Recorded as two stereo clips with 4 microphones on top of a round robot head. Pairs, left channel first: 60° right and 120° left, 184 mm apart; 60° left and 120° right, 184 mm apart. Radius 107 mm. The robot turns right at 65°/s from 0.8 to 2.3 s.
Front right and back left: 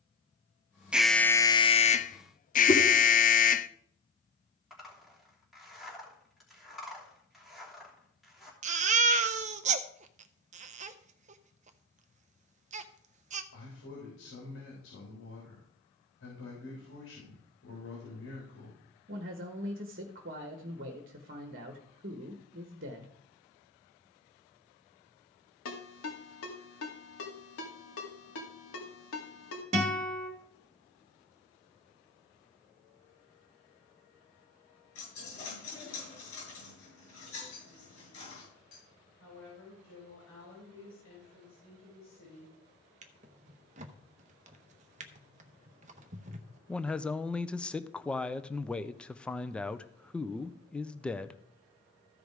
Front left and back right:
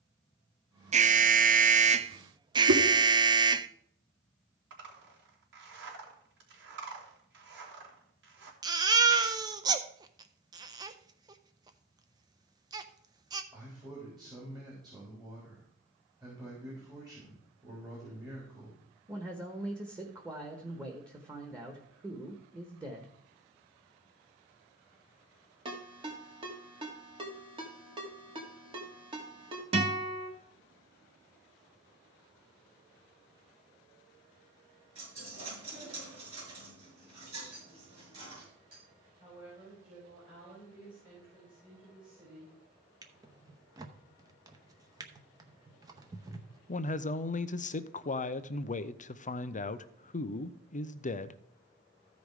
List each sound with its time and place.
0.9 s an alarm: 155° right, 0.6 m; by 3.7 s 65° right, 0.6 m
2.7 s a whoosh: 115° right, 1.8 m
4.7 s a zipper: 150° right, 3 m
8.6 s a baby crying: 170° left, 0.5 m
13.5 s a man speaking: 55° right, 3.5 m
19.1 s a man speaking: 165° left, 1.3 m
25.6 s a ringtone: 60° right, 2.5 m
29.7 s a guitar: 175° left, 1.8 m
35.0 s a dropped coin: 60° right, 6.5 m
37.5 s a clink: 100° right, 5 m
39.2 s a woman speaking: 55° right, 4.5 m
43.0 s a drawer: 170° left, 0.7 m
46.7 s a man speaking: 25° left, 0.6 m